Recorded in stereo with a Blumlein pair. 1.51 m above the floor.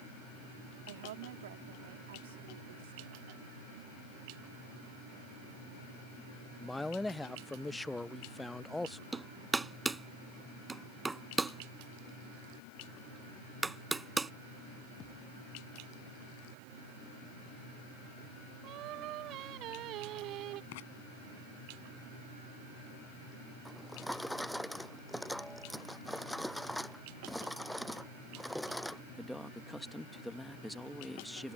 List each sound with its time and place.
0.9 s a woman speaking: 55° right
6.6 s a man speaking: 5° left
9.1 s hammering: 10° right
15.0 s a thud: 30° left
18.6 s singing: 35° right
20.7 s writing: 50° left
23.6 s a drawer: straight ahead
29.2 s a man speaking: straight ahead